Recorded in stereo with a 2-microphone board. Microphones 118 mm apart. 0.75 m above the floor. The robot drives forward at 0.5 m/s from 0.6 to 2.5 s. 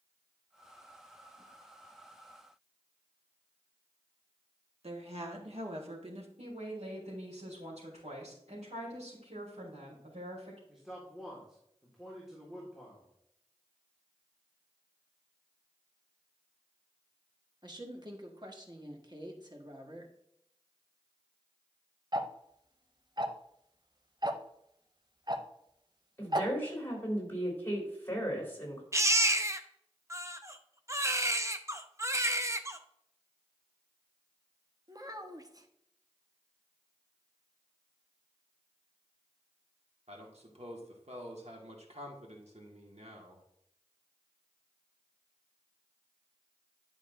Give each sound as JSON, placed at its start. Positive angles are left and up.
{"t": 4.8, "sound": "a woman speaking", "side_deg": -60, "distance_m": 1.6}
{"t": 6.4, "sound": "a woman speaking", "side_deg": -80, "distance_m": 3.5}
{"t": 10.7, "sound": "a man speaking", "side_deg": -5, "distance_m": 1.8}
{"t": 17.6, "sound": "a woman speaking", "side_deg": -35, "distance_m": 1.4}
{"t": 22.1, "sound": "ticking", "side_deg": -40, "distance_m": 0.7}
{"t": 26.2, "sound": "a woman speaking", "side_deg": 15, "distance_m": 3.5}
{"t": 28.9, "sound": "a baby crying", "side_deg": -25, "distance_m": 0.5}
{"t": 34.9, "sound": "a child speaking", "side_deg": -30, "distance_m": 0.8}
{"t": 40.1, "sound": "a man speaking", "side_deg": -65, "distance_m": 1.6}